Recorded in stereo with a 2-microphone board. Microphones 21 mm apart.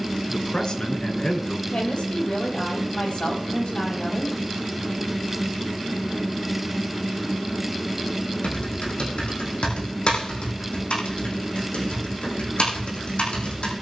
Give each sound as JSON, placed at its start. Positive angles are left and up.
{"t": 0.3, "sound": "a man speaking", "side_deg": 45, "distance_m": 3.0}
{"t": 1.7, "sound": "a woman speaking", "side_deg": 65, "distance_m": 7.0}
{"t": 8.4, "sound": "typing on a keyboard", "side_deg": 75, "distance_m": 7.0}